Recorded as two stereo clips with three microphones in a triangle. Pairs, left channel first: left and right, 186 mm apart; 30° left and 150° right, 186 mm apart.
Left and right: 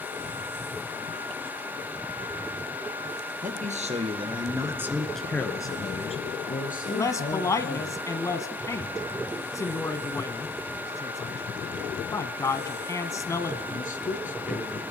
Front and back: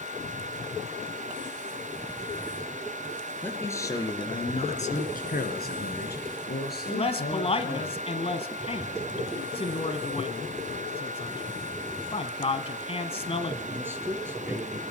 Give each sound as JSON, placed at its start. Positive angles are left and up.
{"t": 3.4, "sound": "a man speaking", "azimuth_deg": -50, "distance_m": 3.5}
{"t": 6.9, "sound": "a man speaking", "azimuth_deg": 35, "distance_m": 1.2}
{"t": 13.7, "sound": "a man speaking", "azimuth_deg": 135, "distance_m": 4.0}